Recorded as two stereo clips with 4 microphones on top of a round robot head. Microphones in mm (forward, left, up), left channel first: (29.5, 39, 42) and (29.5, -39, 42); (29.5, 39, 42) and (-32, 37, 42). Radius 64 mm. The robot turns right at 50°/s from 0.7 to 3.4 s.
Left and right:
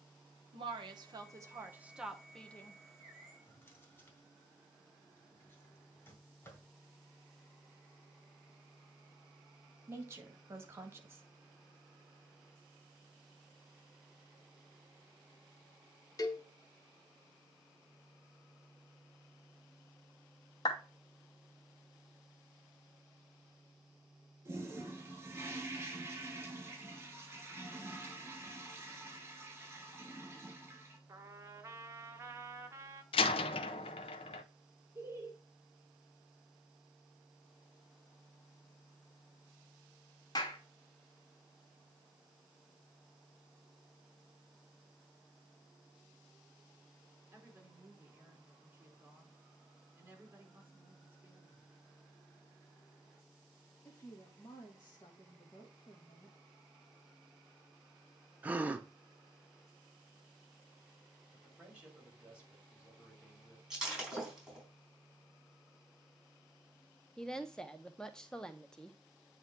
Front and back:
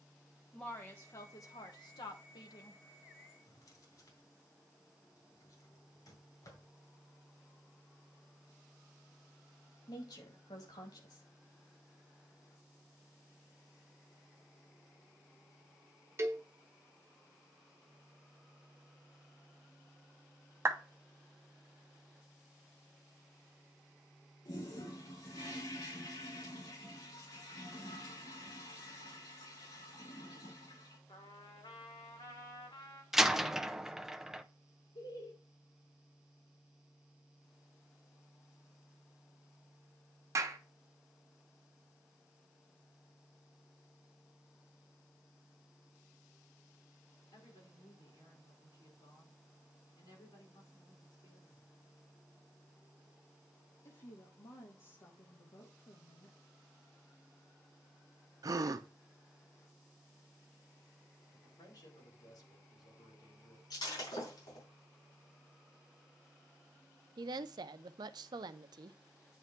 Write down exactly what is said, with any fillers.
Marius felt his heart stop beating. Nature grows conscious. Everybody knew the errand on which he had gone, and everybody must have been scared of him. If you don't mind stopping the boat for a minute. The friendship of a despot is ever a danger of... He then said, with much solemnity,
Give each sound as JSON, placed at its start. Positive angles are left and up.
{"t": 0.5, "sound": "a woman speaking", "azimuth_deg": -75, "distance_m": 1.2}
{"t": 3.5, "sound": "a drawer", "azimuth_deg": 25, "distance_m": 3.0}
{"t": 9.9, "sound": "a woman speaking", "azimuth_deg": -30, "distance_m": 1.9}
{"t": 16.2, "sound": "a cowbell", "azimuth_deg": 135, "distance_m": 1.1}
{"t": 20.6, "sound": "a clap", "azimuth_deg": 130, "distance_m": 1.0}
{"t": 24.4, "sound": "a toilet flushing", "azimuth_deg": -30, "distance_m": 3.0}
{"t": 31.1, "sound": "a trumpet", "azimuth_deg": -35, "distance_m": 1.0}
{"t": 33.1, "sound": "a door slam", "azimuth_deg": 95, "distance_m": 0.6}
{"t": 35.0, "sound": "laughter", "azimuth_deg": -30, "distance_m": 4.0}
{"t": 40.4, "sound": "a clap", "azimuth_deg": 145, "distance_m": 0.9}
{"t": 47.3, "sound": "a woman speaking", "azimuth_deg": -25, "distance_m": 4.0}
{"t": 53.8, "sound": "a woman speaking", "azimuth_deg": 30, "distance_m": 1.5}
{"t": 58.4, "sound": "a gasp", "azimuth_deg": -160, "distance_m": 0.5}
{"t": 61.3, "sound": "a man speaking", "azimuth_deg": -15, "distance_m": 4.0}
{"t": 63.7, "sound": "breaking glass", "azimuth_deg": -10, "distance_m": 4.0}
{"t": 67.2, "sound": "a woman speaking", "azimuth_deg": 175, "distance_m": 0.6}